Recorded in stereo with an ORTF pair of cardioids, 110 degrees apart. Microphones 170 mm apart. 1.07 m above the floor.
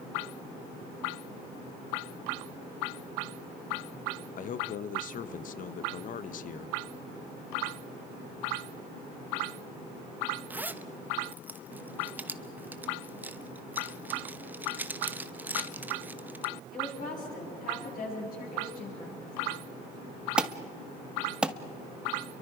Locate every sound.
4.4 s a man speaking: 55° left, 0.9 m
10.5 s a zipper: 10° right, 0.9 m
16.7 s a woman speaking: 60° left, 9 m
20.4 s an alarm: 5° right, 0.9 m